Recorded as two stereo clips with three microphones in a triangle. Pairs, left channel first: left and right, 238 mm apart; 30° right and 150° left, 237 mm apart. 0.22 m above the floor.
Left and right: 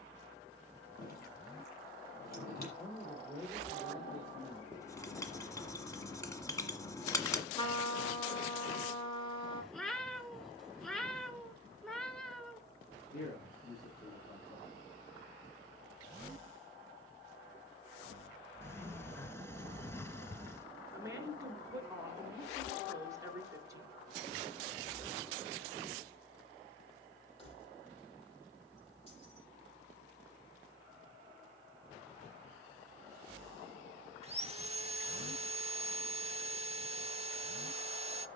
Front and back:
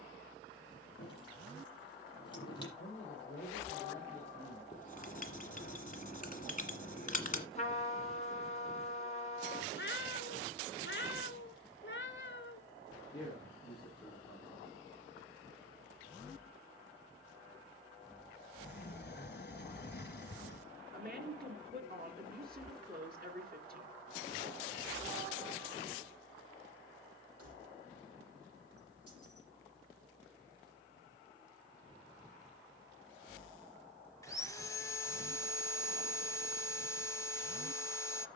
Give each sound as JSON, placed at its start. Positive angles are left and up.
{"t": 1.0, "sound": "dripping", "azimuth_deg": 40, "distance_m": 7.5}
{"t": 2.8, "sound": "a man speaking", "azimuth_deg": 25, "distance_m": 5.5}
{"t": 4.7, "sound": "writing", "azimuth_deg": 15, "distance_m": 1.8}
{"t": 7.5, "sound": "a trumpet", "azimuth_deg": 25, "distance_m": 2.5}
{"t": 9.7, "sound": "a cat meowing", "azimuth_deg": 0, "distance_m": 1.3}
{"t": 13.1, "sound": "a man speaking", "azimuth_deg": 40, "distance_m": 6.5}
{"t": 18.6, "sound": "a sliding door", "azimuth_deg": 10, "distance_m": 0.6}
{"t": 20.9, "sound": "a woman speaking", "azimuth_deg": -165, "distance_m": 3.0}
{"t": 27.4, "sound": "keys jangling", "azimuth_deg": 155, "distance_m": 5.5}
{"t": 34.2, "sound": "sawing", "azimuth_deg": -90, "distance_m": 0.5}